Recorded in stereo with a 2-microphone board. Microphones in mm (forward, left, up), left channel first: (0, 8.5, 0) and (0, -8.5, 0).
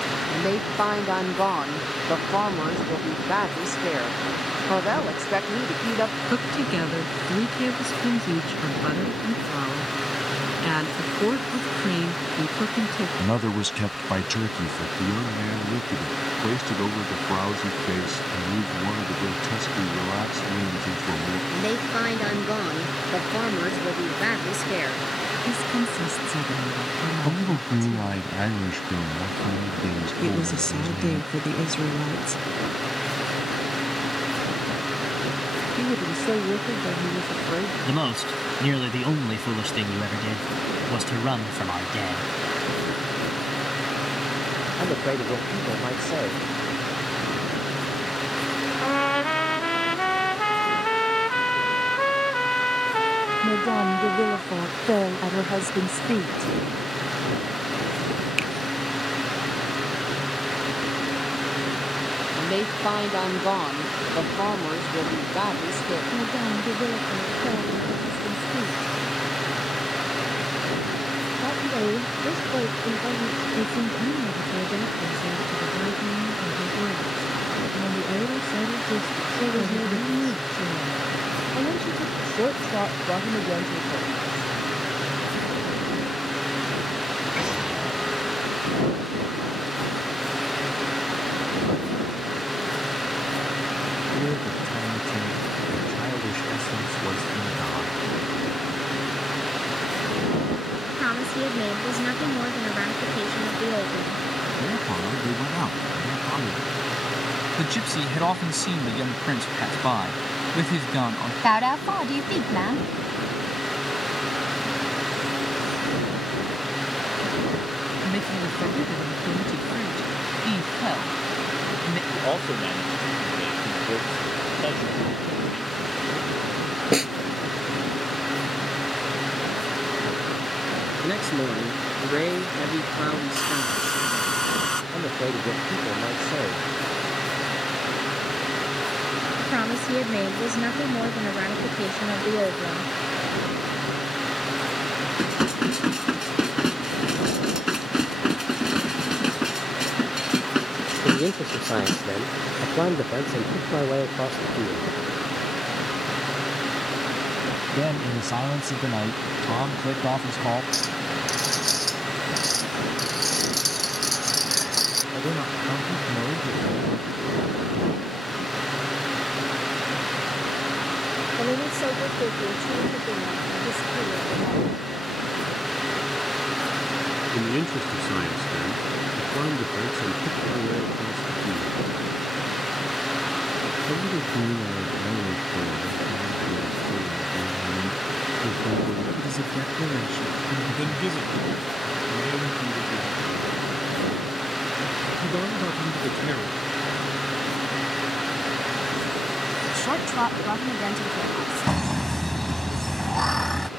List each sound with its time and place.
0.3 s a woman speaking: 45° right (ahead or behind); by 6.2 s 25° right (ahead or behind)
6.3 s a woman speaking: 5° right (ahead or behind)
13.2 s a man speaking: 5° right (ahead or behind)
15.0 s a man speaking: 25° right (ahead or behind)
21.5 s a woman speaking: 5° right (ahead or behind)
25.4 s a woman speaking: 10° right (ahead or behind)
27.2 s a man speaking: 15° left (ahead or behind)
30.2 s a woman speaking: 50° left (ahead or behind)
35.8 s a woman speaking: 35° left (ahead or behind)
37.9 s a man speaking: 35° right (ahead or behind)
44.8 s a man speaking: 35° left (ahead or behind)
48.8 s a trumpet: 70° left (ahead or behind)
53.4 s a woman speaking: 35° left (ahead or behind)
58.4 s a finger snap: 15° right (ahead or behind)
62.4 s a woman speaking: 40° left (ahead or behind)
66.1 s a woman speaking: 5° left (ahead or behind)
71.4 s a woman speaking: 5° left (ahead or behind)
73.5 s a woman speaking: 30° left (ahead or behind)
79.4 s a woman speaking: 35° left (ahead or behind)
82.2 s a woman speaking: 65° left (ahead or behind)
87.3 s an explosion: 50° right (ahead or behind)
94.1 s a man speaking: 60° left (ahead or behind)
100.9 s a woman speaking: 30° right (ahead or behind)
104.6 s a man speaking: 30° left (ahead or behind)
107.6 s a man speaking: 5° right (ahead or behind)
111.4 s a woman speaking: 20° left (ahead or behind)
118.0 s a woman speaking: 35° left (ahead or behind)
122.1 s a man speaking: 35° left (ahead or behind)
126.9 s a snare drum: 25° right (ahead or behind)
131.0 s a man speaking: 20° right (ahead or behind)
133.3 s a hair dryer: 40° left (ahead or behind)
134.9 s a man speaking: 70° right (ahead or behind)
139.4 s a woman speaking: 45° right (ahead or behind)
145.2 s dishes clattering: 45° right (ahead or behind)
151.0 s a man speaking: 10° right (ahead or behind)
157.8 s a man speaking: 20° right (ahead or behind)
160.7 s a clink: 5° left (ahead or behind)
165.1 s a man speaking: 15° right (ahead or behind)
171.4 s a woman speaking: 25° left (ahead or behind)
177.3 s a man speaking: 10° left (ahead or behind)
183.9 s a man speaking: 10° right (ahead or behind)
189.2 s a man speaking: 35° left (ahead or behind)
190.8 s a man speaking: 40° left (ahead or behind)
195.2 s a man speaking: 15° left (ahead or behind)
199.7 s a woman speaking: 30° left (ahead or behind)
201.7 s laughter: 20° left (ahead or behind)